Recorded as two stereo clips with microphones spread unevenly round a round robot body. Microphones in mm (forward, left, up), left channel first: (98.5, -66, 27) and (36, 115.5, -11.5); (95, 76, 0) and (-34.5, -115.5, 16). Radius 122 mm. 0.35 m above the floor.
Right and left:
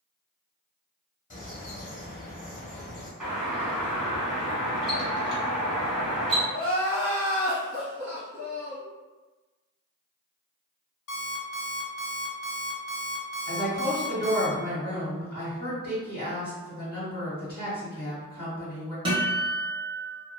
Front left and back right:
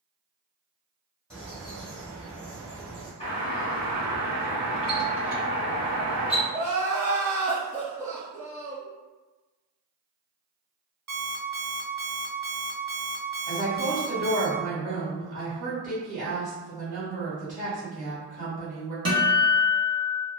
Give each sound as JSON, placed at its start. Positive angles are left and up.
{"t": 1.3, "sound": "a bird", "azimuth_deg": -25, "distance_m": 1.1}
{"t": 3.2, "sound": "a doorbell", "azimuth_deg": 50, "distance_m": 1.3}
{"t": 6.5, "sound": "crying", "azimuth_deg": 160, "distance_m": 1.0}
{"t": 11.1, "sound": "an alarm clock", "azimuth_deg": -105, "distance_m": 1.4}
{"t": 13.5, "sound": "a woman speaking", "azimuth_deg": -85, "distance_m": 1.5}
{"t": 19.1, "sound": "a guitar", "azimuth_deg": 165, "distance_m": 0.6}